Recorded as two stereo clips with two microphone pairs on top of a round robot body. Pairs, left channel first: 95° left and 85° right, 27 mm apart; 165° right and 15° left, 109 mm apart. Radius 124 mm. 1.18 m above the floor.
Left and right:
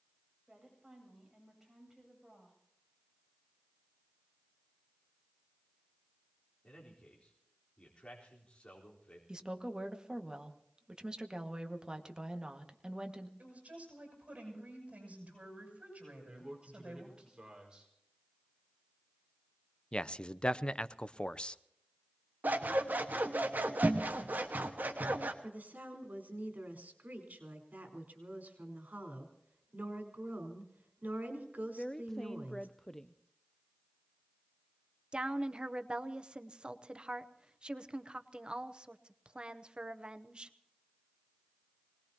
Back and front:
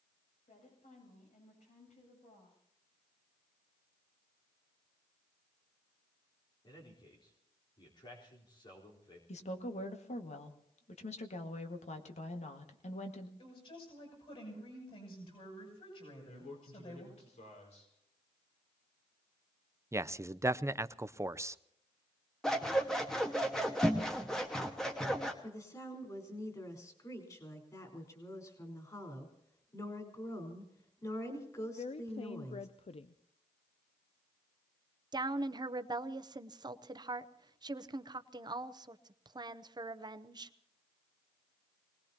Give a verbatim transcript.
Spread it finely and return to the broth. In any case, the attraction seldom fails. He spoke a word of farewell, which Mister Galloway replied to by a nod, and went in. It was just like putting green things into a refrigerator. You looked into so the negative sides. Yes, he's a definite ethical force. The sound was neither a screech like that which rose from the hollow, nor a groan, nor any ghostly noise. Very plain noise. Bread pudding. Down in her rebellious, insulted heart, she was concocting all sorts of plans for revenge.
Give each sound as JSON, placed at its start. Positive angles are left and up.
{"t": 0.5, "sound": "a woman speaking", "azimuth_deg": -155, "distance_m": 8.0}
{"t": 6.6, "sound": "a man speaking", "azimuth_deg": 150, "distance_m": 4.0}
{"t": 9.3, "sound": "a woman speaking", "azimuth_deg": -145, "distance_m": 1.9}
{"t": 13.4, "sound": "a woman speaking", "azimuth_deg": -120, "distance_m": 9.0}
{"t": 16.3, "sound": "a man speaking", "azimuth_deg": -145, "distance_m": 5.0}
{"t": 19.9, "sound": "a man speaking", "azimuth_deg": 65, "distance_m": 0.7}
{"t": 22.4, "sound": "scissors", "azimuth_deg": -80, "distance_m": 1.1}
{"t": 25.4, "sound": "a woman speaking", "azimuth_deg": -105, "distance_m": 4.5}
{"t": 31.8, "sound": "a woman speaking", "azimuth_deg": 170, "distance_m": 0.6}
{"t": 35.1, "sound": "a woman speaking", "azimuth_deg": -30, "distance_m": 0.9}